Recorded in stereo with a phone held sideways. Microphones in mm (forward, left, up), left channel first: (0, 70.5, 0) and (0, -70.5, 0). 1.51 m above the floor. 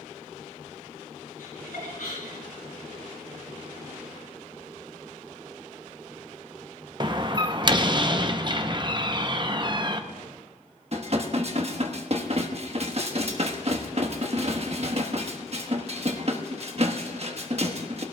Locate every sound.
1.4 s laughter: 80° left, 5 m
7.0 s a door slam: 35° right (ahead or behind), 0.7 m
10.9 s dishes clattering: 50° right (ahead or behind), 1.1 m